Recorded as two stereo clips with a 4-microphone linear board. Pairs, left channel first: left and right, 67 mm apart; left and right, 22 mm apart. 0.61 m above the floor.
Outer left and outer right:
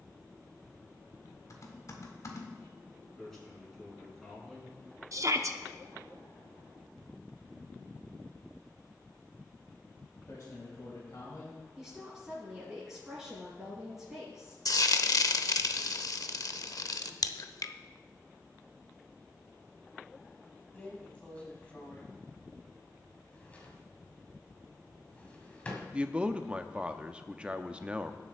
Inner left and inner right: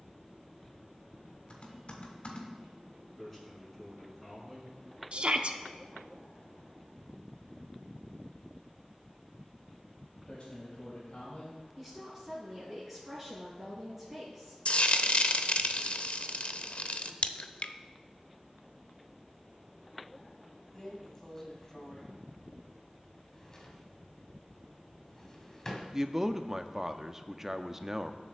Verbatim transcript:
Thurston reported calmly. Shit! Thurston reported calmly. He stopped suddenly at the expression on Belvane's face. Then he closed the drawer. The abode of my fathers, which I was now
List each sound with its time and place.
1.5 s typing on a keyboard: 50° left (ahead or behind), 1.7 m
3.2 s a man speaking: 5° left (ahead or behind), 6 m
5.1 s a shout: 55° right (ahead or behind), 0.8 m
10.3 s a man speaking: 40° left (ahead or behind), 4 m
11.8 s a woman speaking: 5° right (ahead or behind), 5 m
14.7 s frying: 60° left (ahead or behind), 0.6 m
17.2 s a crack: 60° left (ahead or behind), 0.5 m
20.7 s a drawer: 20° left (ahead or behind), 1.8 m
25.9 s a man speaking: 20° right (ahead or behind), 0.6 m